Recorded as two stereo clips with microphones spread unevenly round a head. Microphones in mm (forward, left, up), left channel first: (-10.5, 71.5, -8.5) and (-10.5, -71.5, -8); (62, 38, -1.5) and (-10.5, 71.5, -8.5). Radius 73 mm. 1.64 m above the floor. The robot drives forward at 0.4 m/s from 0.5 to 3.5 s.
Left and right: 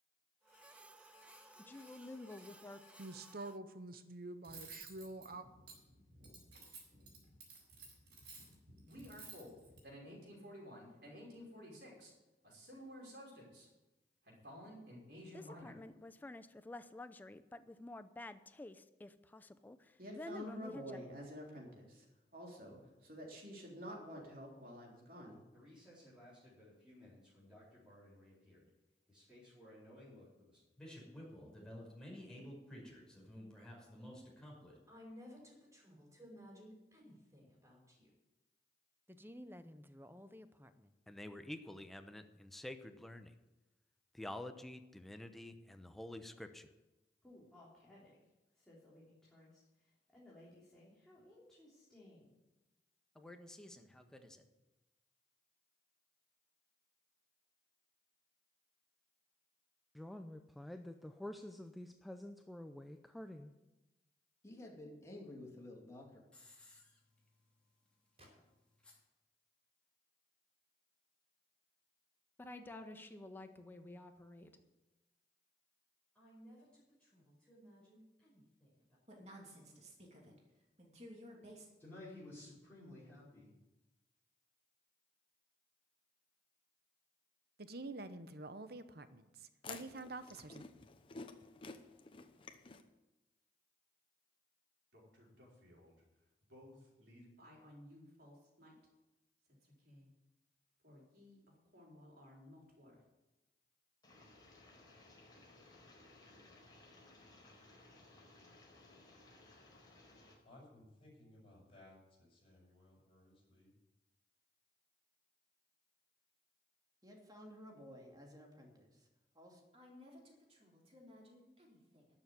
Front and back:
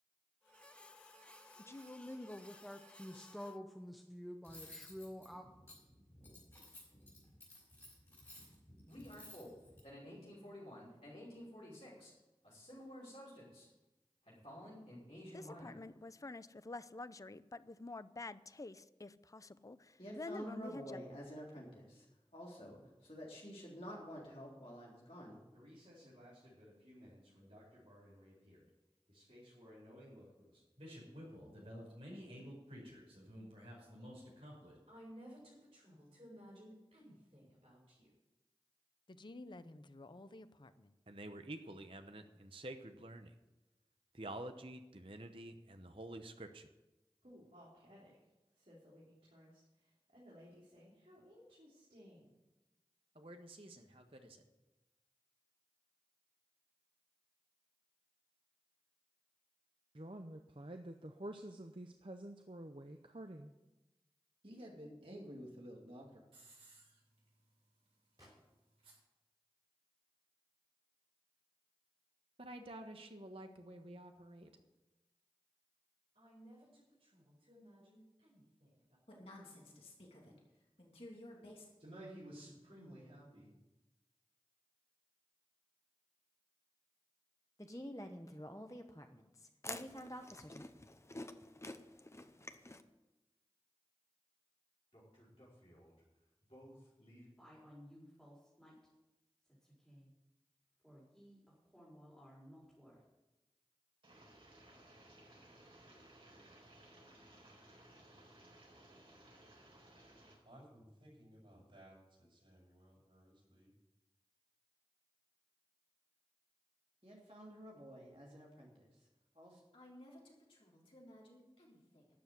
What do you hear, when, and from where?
1.6 s a woman speaking: 15° left, 0.8 m; by 2.9 s 60° left, 0.6 m
3.0 s a man speaking: 100° right, 0.7 m; by 5.4 s 115° right, 0.8 m
4.4 s cutlery clinking: 95° right, 5 m
8.9 s a man speaking: 65° right, 6 m
15.3 s a woman speaking: 10° left, 0.6 m
20.0 s a man speaking: 55° right, 3.5 m
25.5 s a man speaking: 175° right, 4.5 m
30.8 s a man speaking: 175° left, 5.5 m
34.9 s a woman speaking: 160° right, 5.5 m
39.1 s a woman speaking: 15° right, 0.7 m
41.1 s a man speaking: straight behind, 0.9 m
47.2 s a woman speaking: 175° left, 3.5 m
53.1 s a man speaking: 175° left, 1.4 m
60.0 s a woman speaking: straight behind, 0.6 m
64.4 s a man speaking: 160° left, 3 m
66.3 s a hiss: 175° left, 3.5 m
68.2 s a gunshot: 140° right, 4.5 m
72.4 s a woman speaking: 165° left, 1.4 m
76.2 s a woman speaking: 175° left, 5.5 m
79.1 s a woman speaking: 40° right, 3 m
81.8 s a man speaking: 170° left, 5.5 m
87.6 s a woman speaking: 85° right, 0.9 m
89.6 s chewing: 30° left, 0.9 m
94.9 s a man speaking: 75° right, 5 m
97.4 s a woman speaking: 110° right, 4.5 m
104.0 s boiling: 155° left, 5 m
110.5 s a man speaking: 145° left, 6.5 m
117.0 s a man speaking: 155° right, 2.5 m
119.7 s a woman speaking: 35° right, 3.5 m